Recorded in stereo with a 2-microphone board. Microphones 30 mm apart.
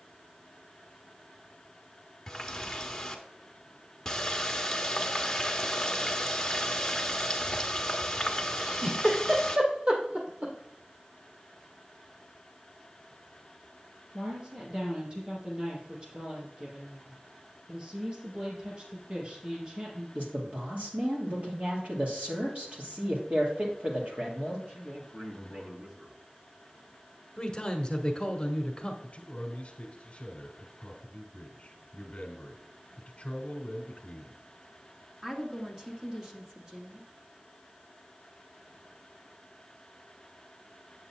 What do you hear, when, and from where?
2.3 s a running tap: 15° left (ahead or behind), 1.0 m
8.6 s a giggle: 50° right (ahead or behind), 2 m
14.1 s a woman speaking: 35° right (ahead or behind), 4.5 m
20.1 s a man speaking: 50° right (ahead or behind), 2.5 m
24.7 s a man speaking: 45° right (ahead or behind), 2.5 m
27.4 s a man speaking: 25° left (ahead or behind), 1.2 m
29.0 s a man speaking: 35° left (ahead or behind), 1.3 m
35.2 s a woman speaking: 25° right (ahead or behind), 1.7 m